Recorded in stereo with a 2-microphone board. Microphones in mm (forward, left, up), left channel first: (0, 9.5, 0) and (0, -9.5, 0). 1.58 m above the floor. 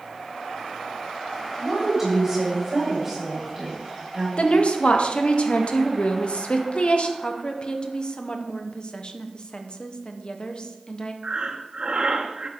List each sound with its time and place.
1.6 s a woman speaking: 20° right (ahead or behind), 6 m
4.4 s a woman speaking: 70° left (ahead or behind), 1.6 m
7.2 s a woman speaking: 40° left (ahead or behind), 1.3 m
11.2 s breathing: 55° right (ahead or behind), 1.4 m